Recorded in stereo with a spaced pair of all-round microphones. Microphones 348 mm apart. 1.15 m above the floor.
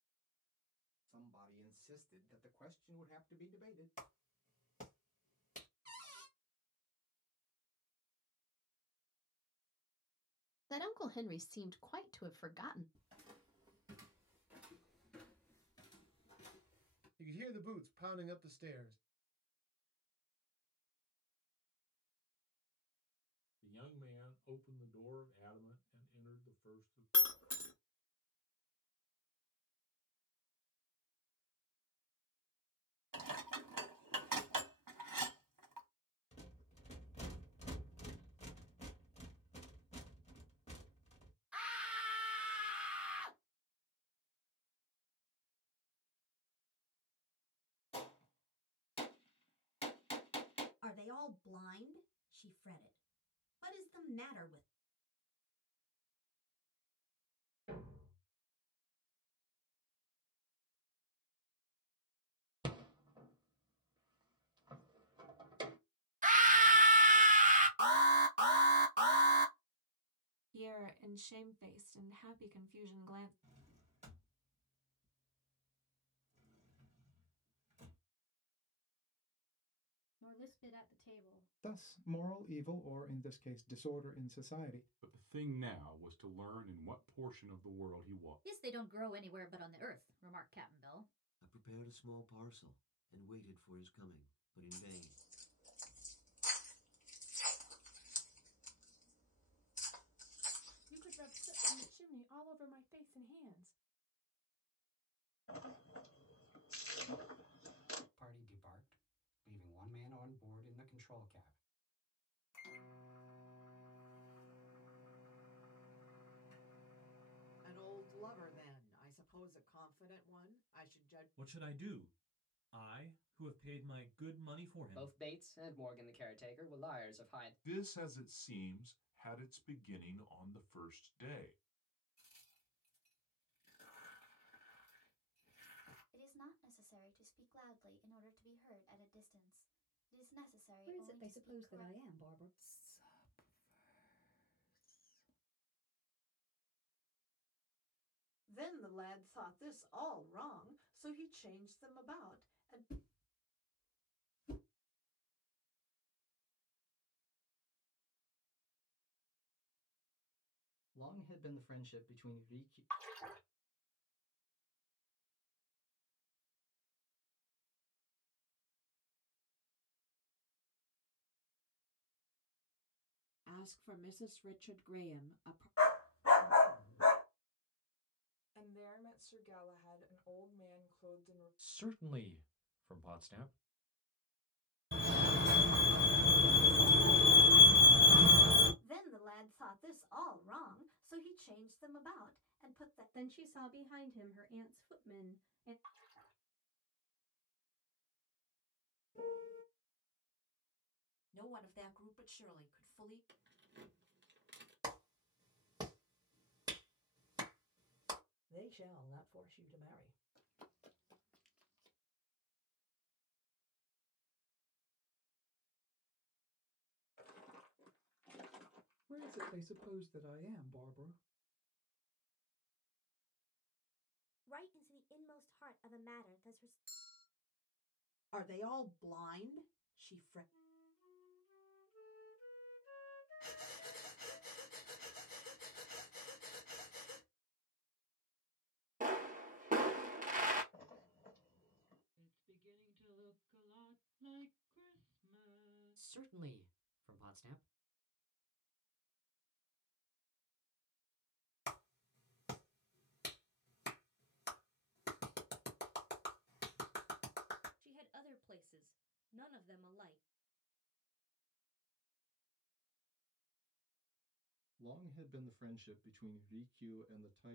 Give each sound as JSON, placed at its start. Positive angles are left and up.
{"t": 1.1, "sound": "a man speaking", "side_deg": -25, "distance_m": 1.6}
{"t": 4.0, "sound": "a clap", "side_deg": 20, "distance_m": 1.3}
{"t": 5.8, "sound": "a cupboard door", "side_deg": -30, "distance_m": 1.4}
{"t": 10.7, "sound": "a woman speaking", "side_deg": 10, "distance_m": 0.5}
{"t": 12.9, "sound": "footsteps", "side_deg": -15, "distance_m": 1.8}
{"t": 17.2, "sound": "a man speaking", "side_deg": -30, "distance_m": 0.7}
{"t": 23.6, "sound": "a man speaking", "side_deg": 30, "distance_m": 1.1}
{"t": 27.1, "sound": "breaking glass", "side_deg": 45, "distance_m": 0.8}
{"t": 33.1, "sound": "dishes clattering", "side_deg": -75, "distance_m": 0.8}
{"t": 36.3, "sound": "a rattle", "side_deg": 20, "distance_m": 1.1}
{"t": 41.5, "sound": "a scream", "side_deg": -5, "distance_m": 0.7}
{"t": 47.9, "sound": "a gunshot", "side_deg": 15, "distance_m": 0.8}
{"t": 50.8, "sound": "a woman speaking", "side_deg": 45, "distance_m": 1.1}
{"t": 57.7, "sound": "a thud", "side_deg": -20, "distance_m": 2.0}
{"t": 62.6, "sound": "a rattle", "side_deg": -15, "distance_m": 0.6}
{"t": 66.2, "sound": "a scream", "side_deg": -25, "distance_m": 0.7}
{"t": 67.8, "sound": "an alarm", "side_deg": -30, "distance_m": 1.4}
{"t": 70.5, "sound": "a woman speaking", "side_deg": -65, "distance_m": 0.7}
{"t": 73.4, "sound": "a drawer", "side_deg": -20, "distance_m": 1.3}
{"t": 80.2, "sound": "a woman speaking", "side_deg": 70, "distance_m": 0.6}
{"t": 81.6, "sound": "a man speaking", "side_deg": 25, "distance_m": 0.6}
{"t": 85.0, "sound": "a man speaking", "side_deg": -80, "distance_m": 0.6}
{"t": 88.5, "sound": "a woman speaking", "side_deg": -30, "distance_m": 0.7}
{"t": 91.4, "sound": "a man speaking", "side_deg": 60, "distance_m": 0.7}
{"t": 94.7, "sound": "tearing paper", "side_deg": 20, "distance_m": 1.0}
{"t": 100.9, "sound": "a woman speaking", "side_deg": -10, "distance_m": 1.1}
{"t": 105.5, "sound": "a splash", "side_deg": 40, "distance_m": 1.2}
{"t": 108.2, "sound": "a man speaking", "side_deg": 0, "distance_m": 1.8}
{"t": 112.5, "sound": "a microwave", "side_deg": 65, "distance_m": 0.8}
{"t": 117.6, "sound": "a woman speaking", "side_deg": 25, "distance_m": 1.1}
{"t": 121.4, "sound": "a man speaking", "side_deg": -35, "distance_m": 1.1}
{"t": 125.0, "sound": "a man speaking", "side_deg": 5, "distance_m": 1.5}
{"t": 127.7, "sound": "a man speaking", "side_deg": 75, "distance_m": 0.9}
{"t": 132.2, "sound": "a crack", "side_deg": 20, "distance_m": 1.9}
{"t": 136.1, "sound": "a woman speaking", "side_deg": 10, "distance_m": 1.8}
{"t": 140.9, "sound": "a woman speaking", "side_deg": -20, "distance_m": 1.1}
{"t": 142.6, "sound": "whispering", "side_deg": 25, "distance_m": 0.6}
{"t": 148.5, "sound": "a woman speaking", "side_deg": 5, "distance_m": 1.8}
{"t": 152.9, "sound": "a whoosh", "side_deg": 25, "distance_m": 1.7}
{"t": 160.9, "sound": "a man speaking", "side_deg": 45, "distance_m": 1.0}
{"t": 162.9, "sound": "a splash", "side_deg": 5, "distance_m": 1.6}
{"t": 173.5, "sound": "a woman speaking", "side_deg": 35, "distance_m": 1.5}
{"t": 175.8, "sound": "a dog barking", "side_deg": 45, "distance_m": 1.0}
{"t": 178.6, "sound": "a woman speaking", "side_deg": 15, "distance_m": 1.6}
{"t": 181.6, "sound": "a man speaking", "side_deg": -5, "distance_m": 0.6}
{"t": 184.9, "sound": "a fire alarm", "side_deg": -30, "distance_m": 1.3}
{"t": 188.8, "sound": "a woman speaking", "side_deg": 5, "distance_m": 1.8}
{"t": 193.1, "sound": "a woman speaking", "side_deg": -25, "distance_m": 1.1}
{"t": 195.8, "sound": "a splash", "side_deg": -15, "distance_m": 1.9}
{"t": 199.2, "sound": "a piano", "side_deg": 25, "distance_m": 2.0}
{"t": 201.3, "sound": "a woman speaking", "side_deg": 25, "distance_m": 1.6}
{"t": 203.3, "sound": "keys jangling", "side_deg": -35, "distance_m": 0.7}
{"t": 204.8, "sound": "a clap", "side_deg": -10, "distance_m": 1.3}
{"t": 208.5, "sound": "a man speaking", "side_deg": -15, "distance_m": 1.7}
{"t": 210.3, "sound": "running footsteps", "side_deg": 30, "distance_m": 1.4}
{"t": 217.2, "sound": "footsteps", "side_deg": 30, "distance_m": 1.4}
{"t": 219.1, "sound": "a woman speaking", "side_deg": -25, "distance_m": 1.8}
{"t": 224.5, "sound": "a woman speaking", "side_deg": 5, "distance_m": 0.6}
{"t": 226.9, "sound": "a bell", "side_deg": -30, "distance_m": 1.4}
{"t": 228.3, "sound": "a woman speaking", "side_deg": 20, "distance_m": 1.3}
{"t": 230.5, "sound": "a flute", "side_deg": 45, "distance_m": 1.0}
{"t": 233.4, "sound": "breathing", "side_deg": 80, "distance_m": 0.9}
{"t": 239.0, "sound": "a pop", "side_deg": -25, "distance_m": 0.7}
{"t": 240.7, "sound": "a splash", "side_deg": 25, "distance_m": 2.0}
{"t": 242.2, "sound": "singing", "side_deg": -40, "distance_m": 1.1}
{"t": 246.0, "sound": "a man speaking", "side_deg": -60, "distance_m": 0.7}
{"t": 251.7, "sound": "a clap", "side_deg": 30, "distance_m": 1.1}
{"t": 257.8, "sound": "a woman speaking", "side_deg": -25, "distance_m": 0.7}
{"t": 264.8, "sound": "a man speaking", "side_deg": -35, "distance_m": 1.2}